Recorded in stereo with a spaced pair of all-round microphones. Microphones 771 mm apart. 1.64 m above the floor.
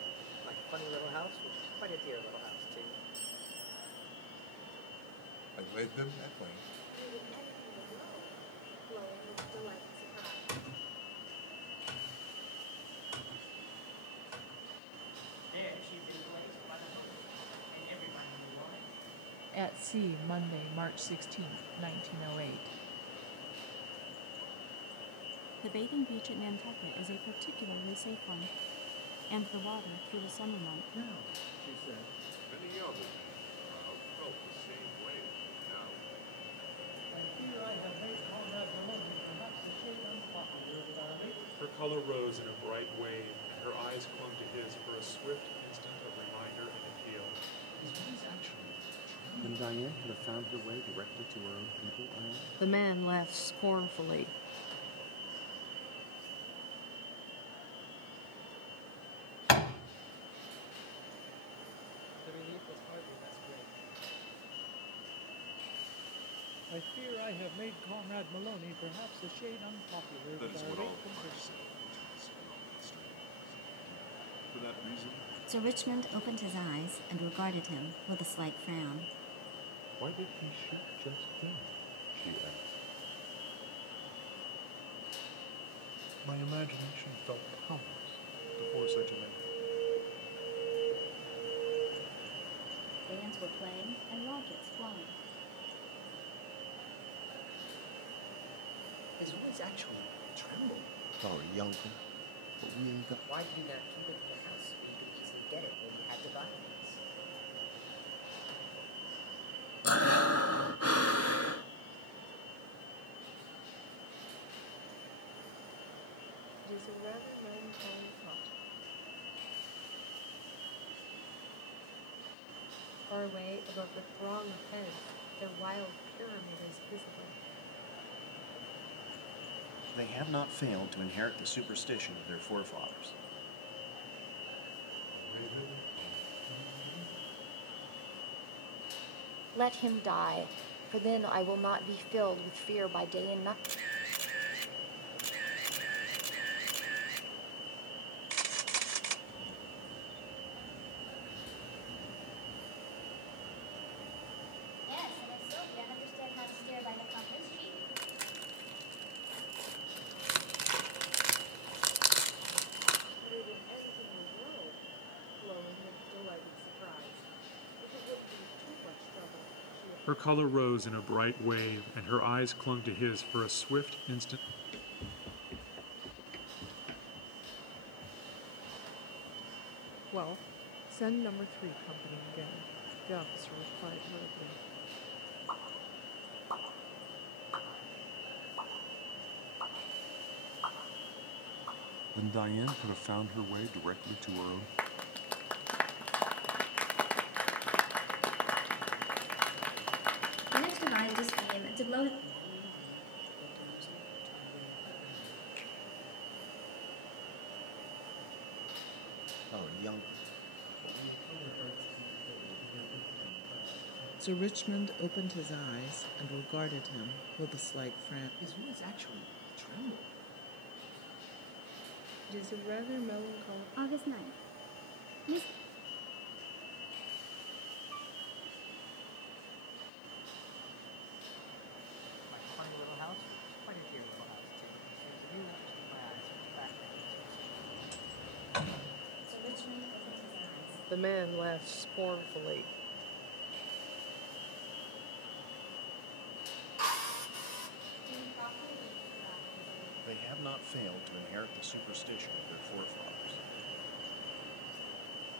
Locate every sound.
0.4 s a man speaking: 75° right (ahead or behind), 1.9 m
3.1 s a clink: 5° left (ahead or behind), 9.5 m
5.6 s a man speaking: 45° left (ahead or behind), 1.3 m
6.9 s a woman speaking: 80° right, 4.5 m
9.4 s an alarm clock: 75° right (ahead or behind), 4 m
15.5 s a man speaking: 30° left (ahead or behind), 6 m
19.5 s a woman speaking: 40° right (ahead or behind), 0.6 m
25.6 s a woman speaking: 30° left (ahead or behind), 0.5 m
30.9 s a man speaking: 15° left (ahead or behind), 2.5 m
32.5 s a man speaking: 75° right (ahead or behind), 3.5 m
37.1 s a man speaking: 40° left (ahead or behind), 4 m
41.6 s a man speaking: 75° left (ahead or behind), 2 m
47.8 s a man speaking: 30° left (ahead or behind), 8 m
49.4 s a man speaking: 5° right (ahead or behind), 1.5 m
52.6 s a woman speaking: 30° left (ahead or behind), 0.5 m
59.5 s a door slam: 35° left (ahead or behind), 1.0 m
62.2 s a man speaking: 60° left (ahead or behind), 1.7 m
66.7 s a man speaking: 10° right (ahead or behind), 1.1 m
70.4 s a man speaking: 25° left (ahead or behind), 1.9 m
75.5 s a woman speaking: 25° right (ahead or behind), 1.0 m
80.0 s a man speaking: 75° right (ahead or behind), 1.0 m
86.2 s a man speaking: 55° right (ahead or behind), 1.2 m
88.4 s an alarm: 30° left (ahead or behind), 5.5 m
93.1 s a woman speaking: centre (ahead or behind), 3.5 m
99.2 s a man speaking: 65° right (ahead or behind), 2.5 m
101.2 s a man speaking: 50° right (ahead or behind), 0.6 m
103.3 s a man speaking: 55° left (ahead or behind), 2 m
109.8 s breathing: 20° left (ahead or behind), 0.8 m
116.7 s a woman speaking: 50° right (ahead or behind), 2.0 m
123.1 s a woman speaking: 50° left (ahead or behind), 1.9 m
129.9 s a man speaking: 35° left (ahead or behind), 1.4 m
135.1 s a man speaking: 30° left (ahead or behind), 5 m
139.6 s a woman speaking: 55° right (ahead or behind), 1.0 m
143.6 s a camera shutter: 55° right (ahead or behind), 0.7 m
149.2 s a camera shutter: 10° left (ahead or behind), 1.7 m
154.8 s a woman speaking: 35° right (ahead or behind), 8.5 m
158.0 s tearing paper: 70° right (ahead or behind), 1.2 m
163.2 s a woman speaking: 90° right, 2 m
170.1 s a man speaking: 25° left (ahead or behind), 0.6 m
174.5 s running footsteps: 20° left (ahead or behind), 2 m; by 181.1 s 45° right (ahead or behind), 4 m
180.1 s a woman speaking: 55° left (ahead or behind), 0.6 m
185.5 s a pop: 20° right (ahead or behind), 6.5 m
192.2 s a man speaking: 35° right (ahead or behind), 0.5 m
194.8 s a clap: centre (ahead or behind), 1.4 m
200.5 s a woman speaking: 15° left (ahead or behind), 4 m
202.2 s a woman speaking: 80° left, 3 m
205.6 s a finger snap: 5° left (ahead or behind), 8.5 m
209.5 s a man speaking: 45° right (ahead or behind), 1.2 m
211.3 s a man speaking: 55° left (ahead or behind), 7 m
214.2 s a woman speaking: 15° left (ahead or behind), 0.7 m
218.4 s a man speaking: 20° right (ahead or behind), 2.5 m
222.3 s a woman speaking: 15° right (ahead or behind), 1.4 m
223.8 s a woman speaking: 20° right (ahead or behind), 0.5 m
227.9 s a piano: 50° left (ahead or behind), 7 m
232.3 s a man speaking: 30° left (ahead or behind), 1.5 m
237.5 s a sliding door: 35° right (ahead or behind), 9.5 m
239.3 s a woman speaking: 40° left (ahead or behind), 8.5 m
240.9 s a woman speaking: 55° right (ahead or behind), 0.8 m
246.8 s a drill: 60° right (ahead or behind), 6.5 m
248.1 s a woman speaking: 15° left (ahead or behind), 10 m
250.1 s a man speaking: 50° right (ahead or behind), 0.9 m